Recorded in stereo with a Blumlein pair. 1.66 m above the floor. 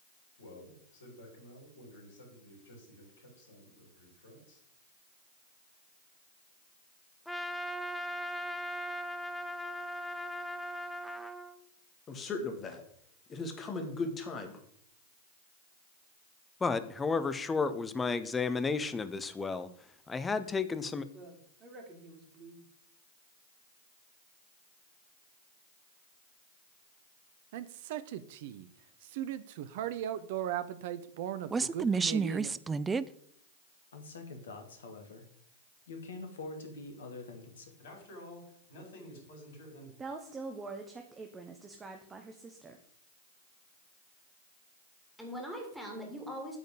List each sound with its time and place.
0.4 s a man speaking: 70° left, 4.5 m
7.2 s a trumpet: straight ahead, 0.9 m
12.1 s a man speaking: 25° left, 2 m
16.6 s a man speaking: 15° left, 0.9 m
21.1 s a woman speaking: 25° right, 3.5 m
27.5 s a man speaking: 50° right, 0.8 m
31.5 s a woman speaking: 15° right, 0.5 m
33.9 s a man speaking: 65° left, 2.5 m
37.8 s a man speaking: 60° left, 5.5 m
40.0 s a woman speaking: 15° right, 1.2 m
45.2 s a woman speaking: straight ahead, 3 m